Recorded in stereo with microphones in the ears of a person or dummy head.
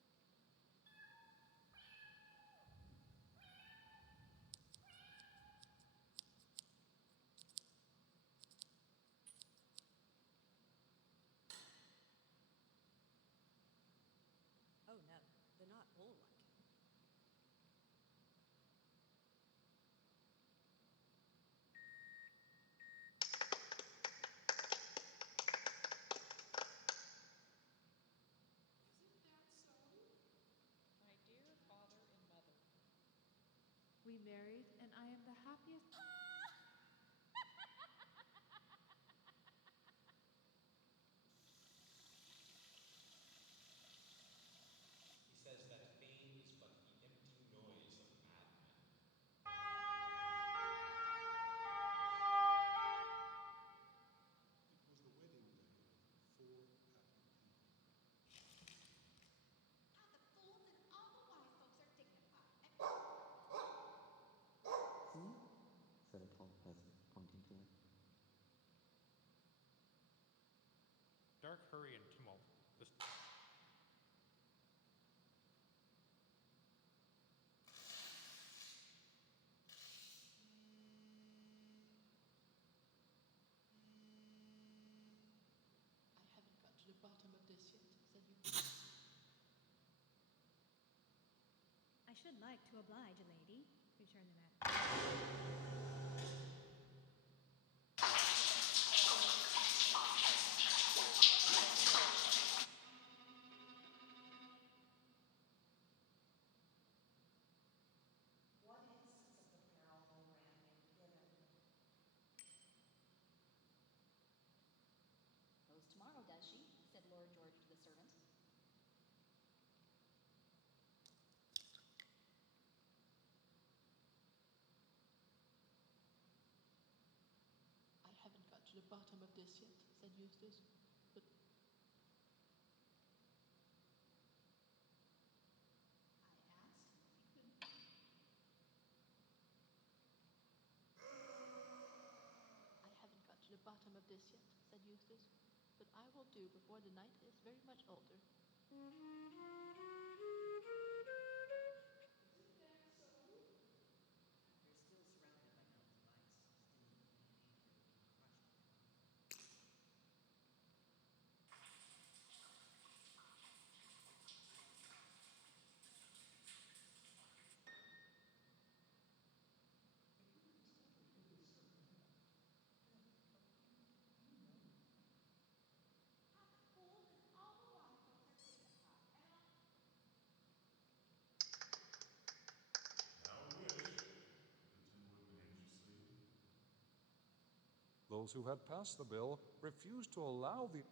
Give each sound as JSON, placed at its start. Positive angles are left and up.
{"t": 0.9, "sound": "a cat meowing", "side_deg": -10, "distance_m": 4.5}
{"t": 4.5, "sound": "scissors", "side_deg": -55, "distance_m": 0.6}
{"t": 9.3, "sound": "keys jangling", "side_deg": 0, "distance_m": 0.9}
{"t": 11.5, "sound": "cutlery clinking", "side_deg": -65, "distance_m": 4.0}
{"t": 14.9, "sound": "a woman speaking", "side_deg": -50, "distance_m": 0.9}
{"t": 21.7, "sound": "a microwave", "side_deg": 40, "distance_m": 0.8}
{"t": 23.2, "sound": "a clap", "side_deg": 20, "distance_m": 0.6}
{"t": 28.8, "sound": "a woman speaking", "side_deg": -85, "distance_m": 5.0}
{"t": 31.0, "sound": "a woman speaking", "side_deg": 30, "distance_m": 1.7}
{"t": 34.0, "sound": "a woman speaking", "side_deg": 45, "distance_m": 0.8}
{"t": 35.9, "sound": "laughter", "side_deg": -20, "distance_m": 1.1}
{"t": 41.3, "sound": "a running tap", "side_deg": 0, "distance_m": 3.0}
{"t": 45.3, "sound": "a man speaking", "side_deg": -40, "distance_m": 7.0}
{"t": 49.5, "sound": "a siren", "side_deg": -10, "distance_m": 6.0}
{"t": 54.7, "sound": "a man speaking", "side_deg": -75, "distance_m": 2.5}
{"t": 58.3, "sound": "crumpling", "side_deg": 30, "distance_m": 2.5}
{"t": 59.9, "sound": "a woman speaking", "side_deg": 65, "distance_m": 4.0}
{"t": 62.8, "sound": "a dog barking", "side_deg": -65, "distance_m": 3.5}
{"t": 65.0, "sound": "a man speaking", "side_deg": 15, "distance_m": 1.4}
{"t": 71.4, "sound": "a man speaking", "side_deg": 35, "distance_m": 1.1}
{"t": 73.0, "sound": "a clap", "side_deg": -30, "distance_m": 4.5}
{"t": 77.6, "sound": "tearing paper", "side_deg": 15, "distance_m": 4.0}
{"t": 80.3, "sound": "a phone buzzing", "side_deg": 5, "distance_m": 9.5}
{"t": 86.2, "sound": "a woman speaking", "side_deg": -35, "distance_m": 2.5}
{"t": 88.4, "sound": "writing", "side_deg": -30, "distance_m": 1.2}
{"t": 92.1, "sound": "a woman speaking", "side_deg": 45, "distance_m": 0.8}
{"t": 94.6, "sound": "a drill", "side_deg": 15, "distance_m": 7.5}
{"t": 98.0, "sound": "dripping", "side_deg": 70, "distance_m": 0.7}
{"t": 102.8, "sound": "a violin", "side_deg": -60, "distance_m": 5.0}
{"t": 108.6, "sound": "a woman speaking", "side_deg": 0, "distance_m": 8.0}
{"t": 112.4, "sound": "a bicycle bell", "side_deg": 60, "distance_m": 3.0}
{"t": 115.7, "sound": "a woman speaking", "side_deg": 20, "distance_m": 2.5}
{"t": 121.0, "sound": "a crack", "side_deg": -15, "distance_m": 0.5}
{"t": 128.0, "sound": "a woman speaking", "side_deg": -25, "distance_m": 1.8}
{"t": 136.2, "sound": "a woman speaking", "side_deg": 85, "distance_m": 4.0}
{"t": 137.6, "sound": "a piano", "side_deg": 5, "distance_m": 2.0}
{"t": 141.0, "sound": "a shout", "side_deg": -70, "distance_m": 8.0}
{"t": 142.8, "sound": "a woman speaking", "side_deg": 5, "distance_m": 1.1}
{"t": 148.7, "sound": "a flute", "side_deg": 35, "distance_m": 0.7}
{"t": 152.2, "sound": "a woman speaking", "side_deg": 5, "distance_m": 8.0}
{"t": 154.6, "sound": "a man speaking", "side_deg": 50, "distance_m": 4.5}
{"t": 159.3, "sound": "breaking glass", "side_deg": 50, "distance_m": 3.0}
{"t": 161.5, "sound": "dripping", "side_deg": -45, "distance_m": 1.6}
{"t": 167.7, "sound": "a piano", "side_deg": -50, "distance_m": 4.0}
{"t": 170.2, "sound": "a woman speaking", "side_deg": 0, "distance_m": 9.5}
{"t": 176.3, "sound": "a woman speaking", "side_deg": -5, "distance_m": 5.5}
{"t": 178.4, "sound": "a squeak", "side_deg": 60, "distance_m": 2.5}
{"t": 181.4, "sound": "a clap", "side_deg": -75, "distance_m": 1.2}
{"t": 183.2, "sound": "a man speaking", "side_deg": -60, "distance_m": 8.5}
{"t": 188.1, "sound": "a man speaking", "side_deg": -20, "distance_m": 0.5}